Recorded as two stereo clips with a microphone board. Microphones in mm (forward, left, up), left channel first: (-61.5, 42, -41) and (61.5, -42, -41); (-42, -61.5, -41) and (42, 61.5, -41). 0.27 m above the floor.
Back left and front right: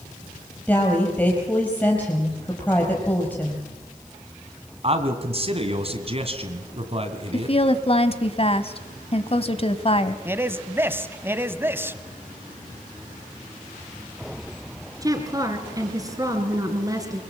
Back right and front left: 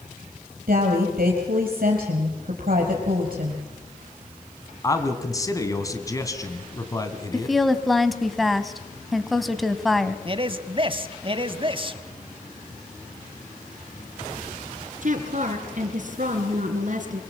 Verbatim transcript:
Dowie faithfully sent him a private bulletin. I will consider your suggestion, replied the idiot. The field of blinds be fast, and closer to the fire. It is this, it is this. Camp Clark and his throng were not molested.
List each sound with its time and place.
0.7 s a woman speaking: 70° left, 4.5 m
4.8 s a man speaking: 65° right, 2.5 m
7.3 s a woman speaking: 145° left, 1.3 m
10.2 s a man speaking: 30° left, 1.1 m
15.0 s a woman speaking: 30° left, 3 m